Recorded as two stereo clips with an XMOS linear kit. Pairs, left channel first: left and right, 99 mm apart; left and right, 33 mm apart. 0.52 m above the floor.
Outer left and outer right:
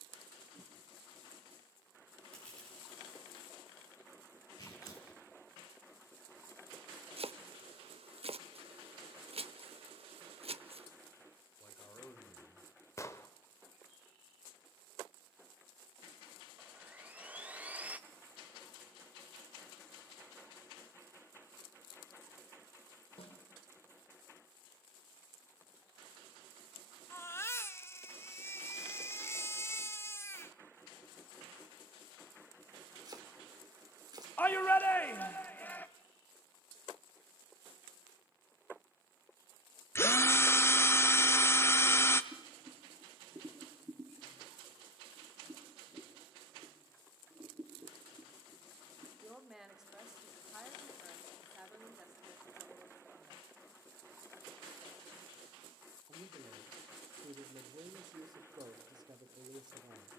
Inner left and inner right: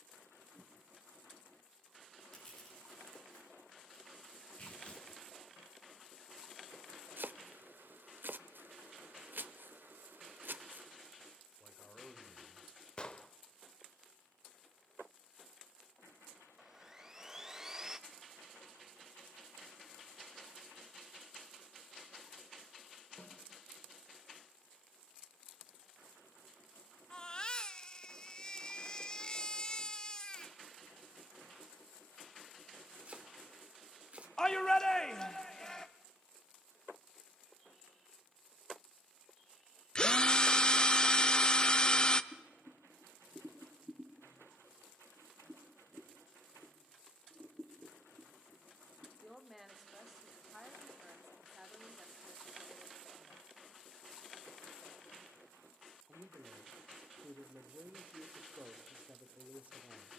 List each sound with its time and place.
0.5 s a whoosh: 35° left (ahead or behind), 6 m
2.3 s crushing: 10° left (ahead or behind), 9.5 m
4.6 s tearing paper: 35° left (ahead or behind), 5.5 m
7.2 s chopping: 80° right, 0.6 m
11.6 s a man speaking: 25° left (ahead or behind), 2 m
13.0 s an explosion: 30° left (ahead or behind), 0.9 m
16.6 s sawing: 15° right (ahead or behind), 0.6 m
23.2 s a snare drum: 85° left, 4 m
27.1 s a baby crying: 25° left (ahead or behind), 0.6 m
33.0 s chopping: 40° right (ahead or behind), 1.6 m
34.4 s a shout: 20° left (ahead or behind), 0.9 m
40.0 s a drill: 25° left (ahead or behind), 0.6 m
42.3 s boiling: 45° right (ahead or behind), 2 m
49.2 s a woman speaking: 5° right (ahead or behind), 1.6 m
56.1 s a man speaking: 45° right (ahead or behind), 1.5 m